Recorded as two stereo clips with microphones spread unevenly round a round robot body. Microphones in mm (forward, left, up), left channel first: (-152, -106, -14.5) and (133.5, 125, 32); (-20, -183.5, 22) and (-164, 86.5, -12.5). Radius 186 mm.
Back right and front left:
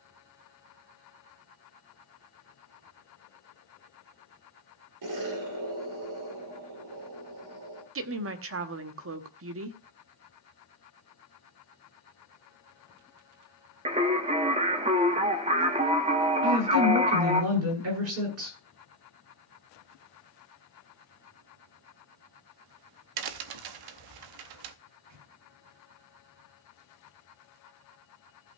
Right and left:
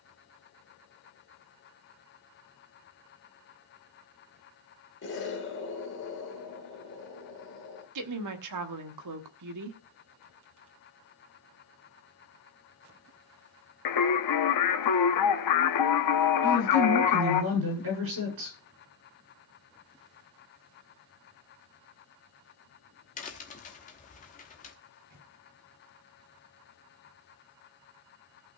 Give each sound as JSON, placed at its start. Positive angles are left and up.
{"t": 5.0, "sound": "an explosion", "azimuth_deg": 0, "distance_m": 2.5}
{"t": 8.0, "sound": "a woman speaking", "azimuth_deg": 95, "distance_m": 1.1}
{"t": 13.8, "sound": "singing", "azimuth_deg": -40, "distance_m": 1.1}
{"t": 16.4, "sound": "a woman speaking", "azimuth_deg": 90, "distance_m": 8.5}
{"t": 23.2, "sound": "a crack", "azimuth_deg": 10, "distance_m": 0.8}
{"t": 24.9, "sound": "a microwave", "azimuth_deg": 70, "distance_m": 5.0}